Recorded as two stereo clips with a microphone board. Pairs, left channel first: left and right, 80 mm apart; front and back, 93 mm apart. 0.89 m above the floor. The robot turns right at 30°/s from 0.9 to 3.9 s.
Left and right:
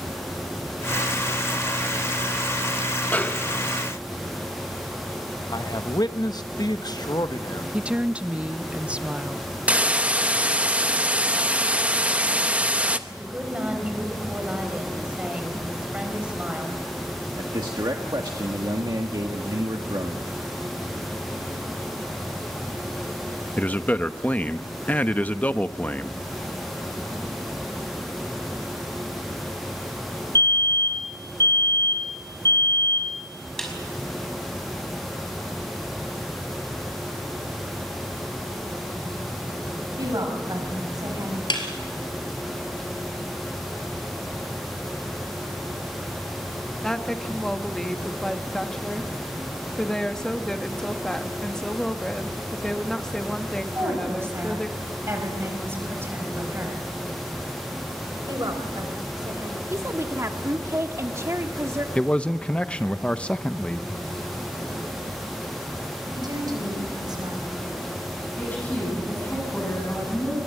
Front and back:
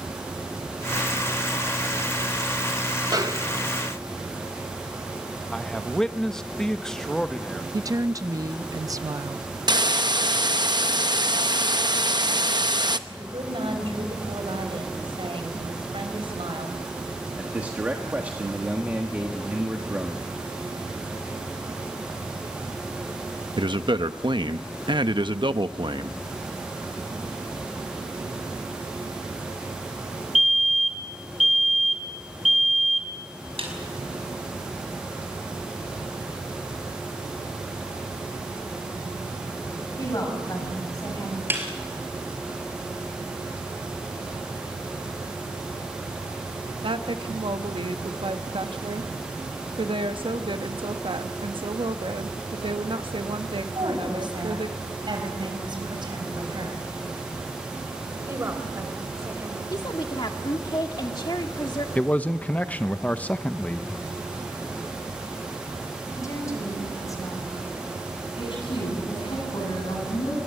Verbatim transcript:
I have witnessed the extraordinary. He turned to me and smiled. At this direct question, the young man gave an inward groan. It is a better claim, and it is a double claim. Not that you all believe replied the bachelor, for they are so good and so fat and so well bred that they would not say one thing to another. Everything was pretend of her. Well, he said we could have fruit cake and cherry preserve. It was in connection with our second lead.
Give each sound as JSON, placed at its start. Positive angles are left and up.
{"t": 3.1, "sound": "a snare drum", "azimuth_deg": 155, "distance_m": 0.8}
{"t": 5.5, "sound": "a man speaking", "azimuth_deg": 80, "distance_m": 0.9}
{"t": 7.7, "sound": "a woman speaking", "azimuth_deg": -155, "distance_m": 0.6}
{"t": 9.7, "sound": "a hiss", "azimuth_deg": -155, "distance_m": 0.8}
{"t": 13.1, "sound": "a woman speaking", "azimuth_deg": -165, "distance_m": 4.0}
{"t": 17.4, "sound": "a man speaking", "azimuth_deg": -110, "distance_m": 1.4}
{"t": 23.6, "sound": "a man speaking", "azimuth_deg": 160, "distance_m": 0.8}
{"t": 30.4, "sound": "a fire alarm", "azimuth_deg": 90, "distance_m": 2.0}
{"t": 33.6, "sound": "a snare drum", "azimuth_deg": 175, "distance_m": 5.0}
{"t": 40.0, "sound": "a woman speaking", "azimuth_deg": -50, "distance_m": 6.5}
{"t": 41.5, "sound": "a snare drum", "azimuth_deg": 110, "distance_m": 4.0}
{"t": 46.8, "sound": "a woman speaking", "azimuth_deg": 175, "distance_m": 1.2}
{"t": 53.7, "sound": "a woman speaking", "azimuth_deg": -145, "distance_m": 5.0}
{"t": 58.3, "sound": "a woman speaking", "azimuth_deg": -120, "distance_m": 4.0}
{"t": 59.7, "sound": "a woman speaking", "azimuth_deg": -35, "distance_m": 1.9}
{"t": 62.0, "sound": "a man speaking", "azimuth_deg": 40, "distance_m": 0.7}
{"t": 66.1, "sound": "a woman speaking", "azimuth_deg": -55, "distance_m": 5.5}
{"t": 68.4, "sound": "a woman speaking", "azimuth_deg": 25, "distance_m": 7.5}